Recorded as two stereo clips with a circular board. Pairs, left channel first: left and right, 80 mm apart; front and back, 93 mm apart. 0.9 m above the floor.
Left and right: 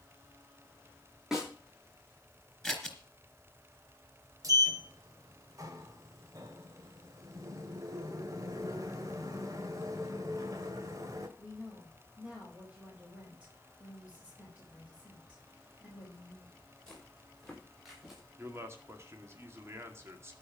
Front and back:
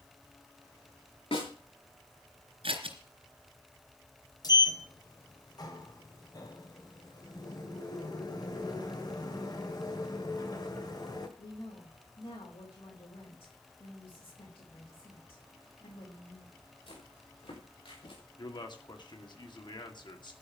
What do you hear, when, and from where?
1.3 s a snare drum: 5° right, 6.5 m
2.6 s scissors: 175° left, 3 m
4.4 s a sliding door: 45° right, 1.6 m
11.4 s a woman speaking: 20° right, 5.5 m
16.9 s footsteps: 5° left, 5 m; by 18.2 s 5° right, 5.5 m
18.4 s a man speaking: 35° right, 2 m